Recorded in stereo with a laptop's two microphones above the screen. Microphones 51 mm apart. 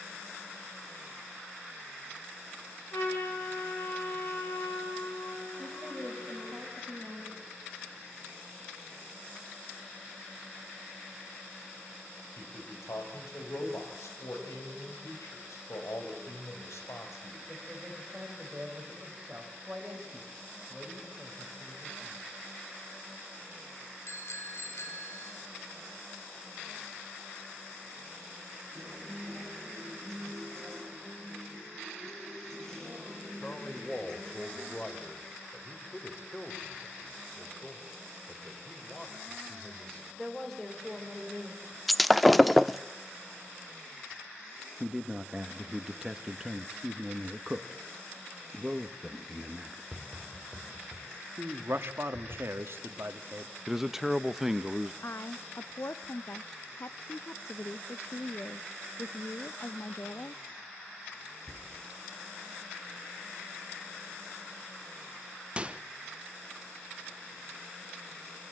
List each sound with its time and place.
2.9 s a trumpet: 60° left (ahead or behind), 6 m
5.6 s a woman speaking: 30° right (ahead or behind), 6.5 m
12.4 s a man speaking: 80° left, 4.5 m
17.5 s a man speaking: 15° right (ahead or behind), 4.5 m
24.1 s a bicycle bell: 70° left (ahead or behind), 2 m
28.8 s a guitar: 15° left (ahead or behind), 7.5 m
33.4 s a man speaking: 20° left (ahead or behind), 4.5 m
40.1 s a woman speaking: 10° left (ahead or behind), 2.5 m
41.9 s breaking glass: centre (ahead or behind), 0.6 m
44.8 s a man speaking: 15° right (ahead or behind), 1.4 m
49.9 s tapping: 15° right (ahead or behind), 2.5 m
51.4 s a man speaking: 55° right (ahead or behind), 1.4 m
53.7 s a man speaking: 5° right (ahead or behind), 0.8 m
55.0 s a woman speaking: 60° left (ahead or behind), 0.7 m
61.5 s a thud: 55° left (ahead or behind), 4 m
65.6 s a microwave: 25° right (ahead or behind), 0.7 m